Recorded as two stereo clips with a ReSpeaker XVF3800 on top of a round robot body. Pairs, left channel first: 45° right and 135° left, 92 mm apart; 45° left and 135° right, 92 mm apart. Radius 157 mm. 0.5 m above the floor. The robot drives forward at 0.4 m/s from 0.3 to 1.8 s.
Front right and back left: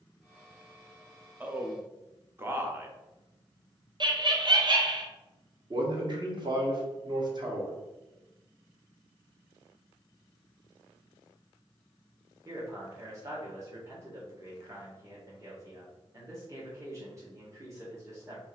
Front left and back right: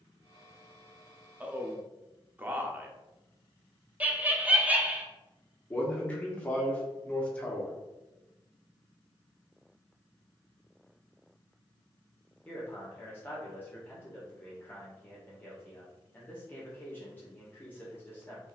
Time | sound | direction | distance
1.4 | a man speaking | 175° left | 0.9 m
4.0 | laughter | 155° left | 1.1 m
5.7 | a man speaking | 115° left | 1.5 m
12.4 | a man speaking | 105° left | 1.5 m